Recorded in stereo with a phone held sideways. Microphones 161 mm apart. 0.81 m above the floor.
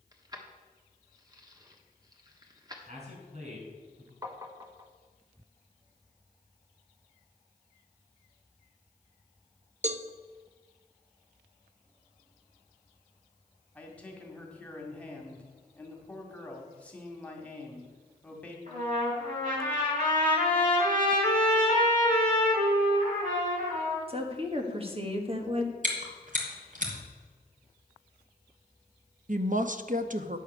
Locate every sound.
0.1 s keys jangling: 25° right (ahead or behind), 1.3 m
2.9 s a man speaking: 50° right (ahead or behind), 5.5 m
4.2 s tapping: 20° right (ahead or behind), 1.0 m
9.8 s a cowbell: 45° right (ahead or behind), 0.5 m
13.8 s a man speaking: 10° left (ahead or behind), 1.8 m
18.7 s a trumpet: 55° right (ahead or behind), 3.5 m
24.1 s a woman speaking: 35° right (ahead or behind), 1.3 m
25.8 s chewing: 55° right (ahead or behind), 2.0 m
29.3 s a woman speaking: 55° right (ahead or behind), 0.7 m